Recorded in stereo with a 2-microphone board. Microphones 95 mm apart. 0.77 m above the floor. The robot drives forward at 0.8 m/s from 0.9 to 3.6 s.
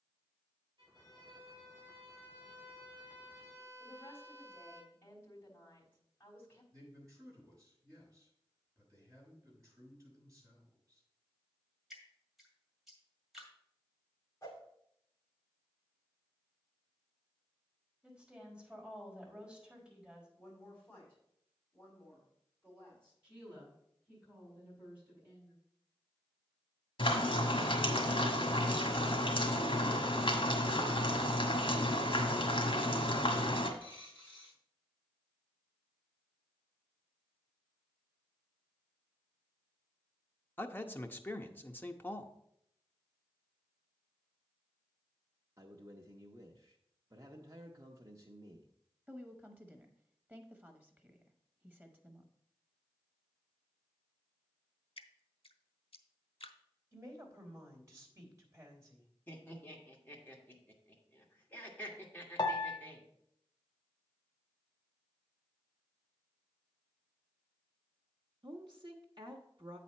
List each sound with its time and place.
0.8 s a violin: 50° right (ahead or behind), 2.5 m; by 4.8 s 25° right (ahead or behind), 4.5 m
3.8 s a woman speaking: 25° left (ahead or behind), 3.5 m
6.7 s a man speaking: 30° right (ahead or behind), 5 m
11.9 s dripping: centre (ahead or behind), 2.5 m
14.4 s a whoosh: 30° left (ahead or behind), 2.5 m
18.0 s a woman speaking: 10° right (ahead or behind), 4 m
20.4 s a woman speaking: 15° left (ahead or behind), 4 m
23.2 s a woman speaking: 15° right (ahead or behind), 5.5 m
27.0 s frying: 60° left (ahead or behind), 1.6 m
33.8 s a dropped coin: 15° left (ahead or behind), 2.5 m
40.6 s a man speaking: 20° left (ahead or behind), 0.7 m
45.6 s a man speaking: 35° right (ahead or behind), 0.7 m
49.1 s a woman speaking: 20° right (ahead or behind), 0.9 m
55.0 s dripping: 70° left (ahead or behind), 0.8 m
56.9 s a woman speaking: 30° right (ahead or behind), 3 m
59.3 s laughter: 20° left (ahead or behind), 1.6 m
62.4 s a piano: 50° left (ahead or behind), 0.9 m
68.4 s a woman speaking: 50° right (ahead or behind), 0.9 m